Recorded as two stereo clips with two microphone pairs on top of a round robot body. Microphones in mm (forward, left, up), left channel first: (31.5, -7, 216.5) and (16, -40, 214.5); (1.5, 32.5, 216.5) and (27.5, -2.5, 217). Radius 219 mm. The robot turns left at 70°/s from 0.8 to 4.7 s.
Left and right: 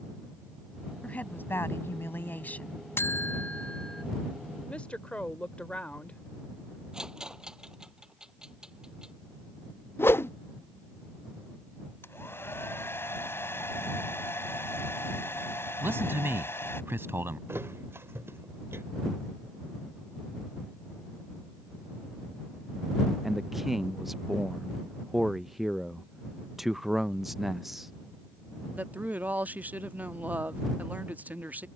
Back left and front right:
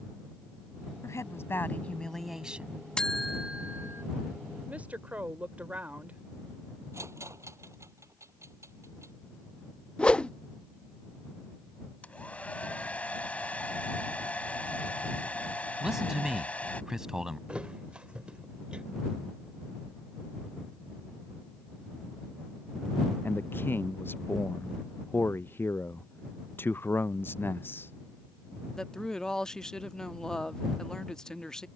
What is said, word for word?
Her head was bowed in humiliation. Mister Crow looked around. Listen to me, Chris told him. And the king was born, hoary hero, to Hron's nest. That through it all she should have known love and learned its tender secret.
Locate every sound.
1.0 s a woman speaking: 125° left; by 2.8 s straight ahead
3.0 s a buzzer: 55° left; by 4.0 s 20° right
4.7 s a woman speaking: 10° left
6.9 s a rattle: 40° right
10.0 s a whoosh: 60° left
12.0 s a hair dryer: 65° left
15.8 s a man speaking: 130° right
17.5 s a thud: 120° right
23.2 s a man speaking: 165° left
28.7 s a woman speaking: 155° right